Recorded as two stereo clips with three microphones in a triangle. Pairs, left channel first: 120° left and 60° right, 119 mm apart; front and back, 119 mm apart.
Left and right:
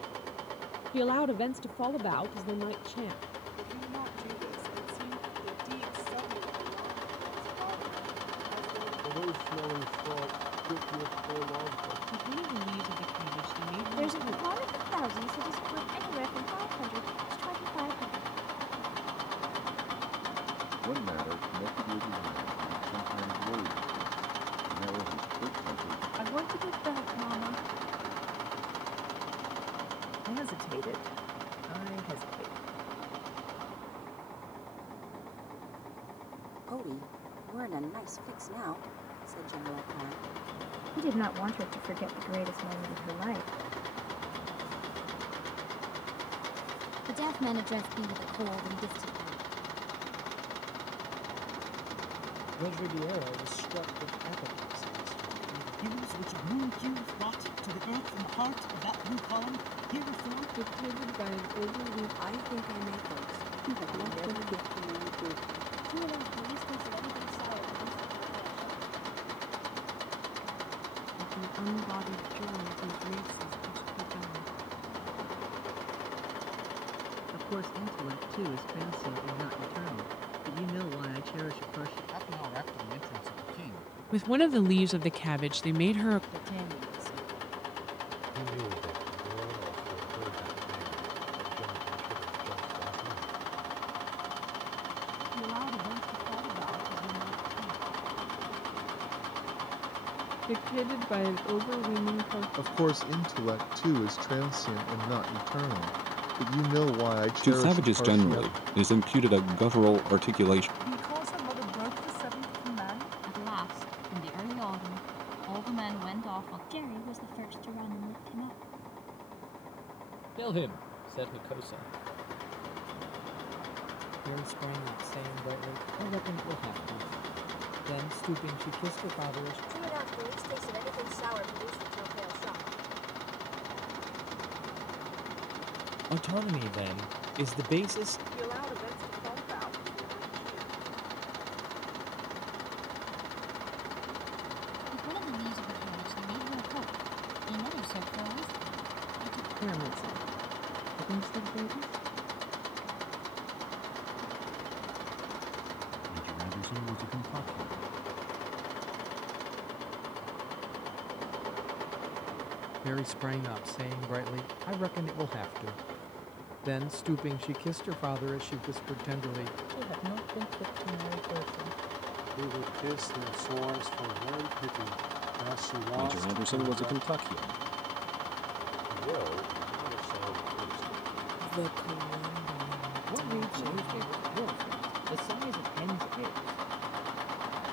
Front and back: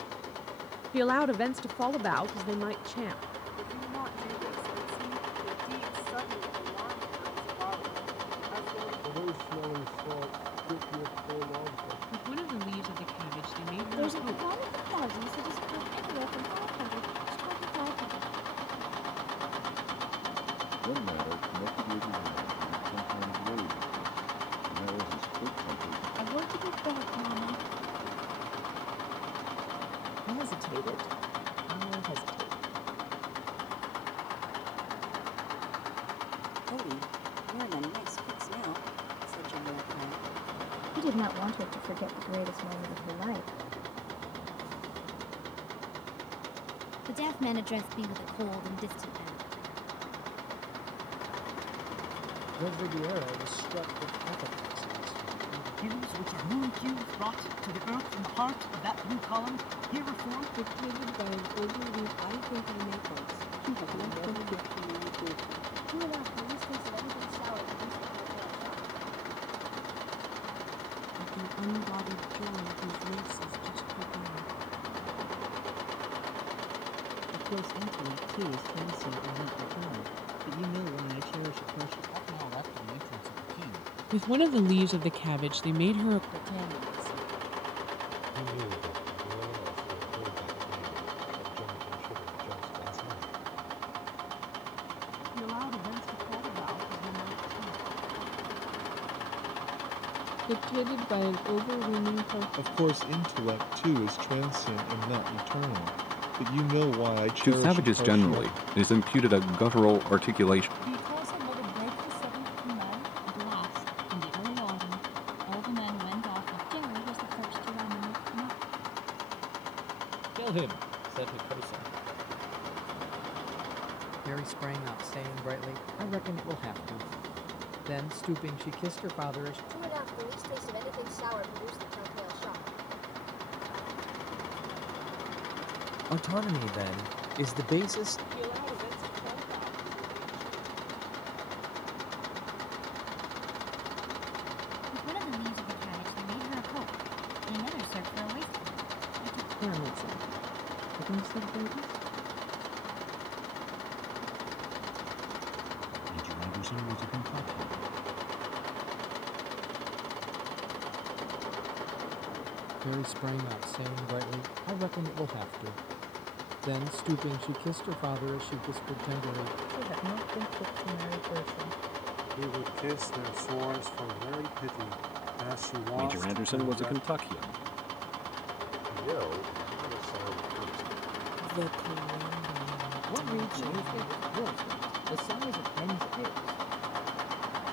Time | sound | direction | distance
0.9 | a woman speaking | 90° left | ?
3.6 | a woman speaking | 75° right | ?
9.0 | a man speaking | 175° right | ?
12.1 | a woman speaking | 85° right | ?
14.0 | a woman speaking | 145° right | ?
20.8 | a man speaking | 10° right | ?
26.2 | a woman speaking | 10° left | ?
30.2 | a woman speaking | 45° left | ?
36.7 | a woman speaking | straight ahead | ?
41.0 | a woman speaking | 130° right | ?
47.1 | a woman speaking | 10° right | ?
52.6 | a man speaking | 130° left | ?
55.8 | a man speaking | 100° left | ?
60.6 | a woman speaking | 25° left | ?
62.2 | a woman speaking | 30° left | ?
63.6 | a woman speaking | 10° left | ?
65.9 | a woman speaking | 135° left | ?
71.2 | a woman speaking | 40° left | ?
77.3 | a man speaking | 160° right | ?
82.1 | a man speaking | 35° left | ?
84.1 | a woman speaking | 150° right | ?
86.3 | a woman speaking | 45° right | ?
88.3 | a man speaking | 165° right | ?
95.3 | a woman speaking | 120° right | ?
100.5 | a woman speaking | 45° left | ?
102.6 | a man speaking | 175° left | ?
107.4 | a man speaking | 75° right | ?
110.8 | a woman speaking | 175° right | ?
113.3 | a woman speaking | 25° left | ?
116.7 | a woman speaking | 135° left | ?
120.4 | a man speaking | 160° left | ?
124.2 | a man speaking | 95° left | ?
129.7 | a woman speaking | 125° right | ?
136.1 | a man speaking | 55° right | ?
138.3 | a woman speaking | 170° right | ?
144.9 | a woman speaking | 75° left | ?
149.6 | a woman speaking | 50° left | ?
156.1 | a man speaking | 15° left | ?
162.8 | a man speaking | 145° right | ?
169.7 | a woman speaking | 65° left | ?
172.4 | a man speaking | 115° right | ?
176.0 | a man speaking | 105° right | ?
178.9 | a man speaking | 125° left | ?
181.4 | a woman speaking | 160° left | ?
183.1 | a man speaking | 55° right | ?